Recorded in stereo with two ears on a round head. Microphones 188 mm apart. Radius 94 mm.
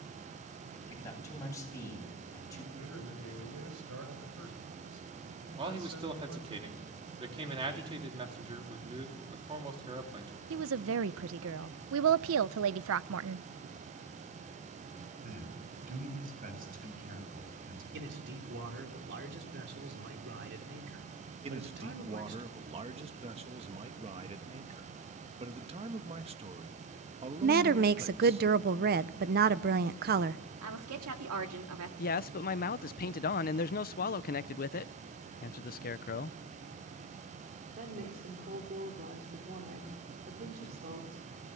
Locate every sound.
0.7 s a man speaking: 15° left (ahead or behind), 9 m
2.7 s a man speaking: 70° right (ahead or behind), 5.5 m
5.6 s a man speaking: 25° right (ahead or behind), 3.5 m
10.5 s a woman speaking: 65° right (ahead or behind), 0.7 m
11.9 s a woman speaking: 70° right (ahead or behind), 0.5 m
15.2 s a man speaking: 40° right (ahead or behind), 7 m
17.9 s a man speaking: 55° right (ahead or behind), 4 m
21.4 s a man speaking: 30° right (ahead or behind), 1.4 m
27.4 s a woman speaking: 45° right (ahead or behind), 0.8 m
30.6 s a woman speaking: 80° right, 2.5 m
32.0 s a man speaking: 45° left (ahead or behind), 0.5 m
37.8 s a woman speaking: 40° right (ahead or behind), 3.5 m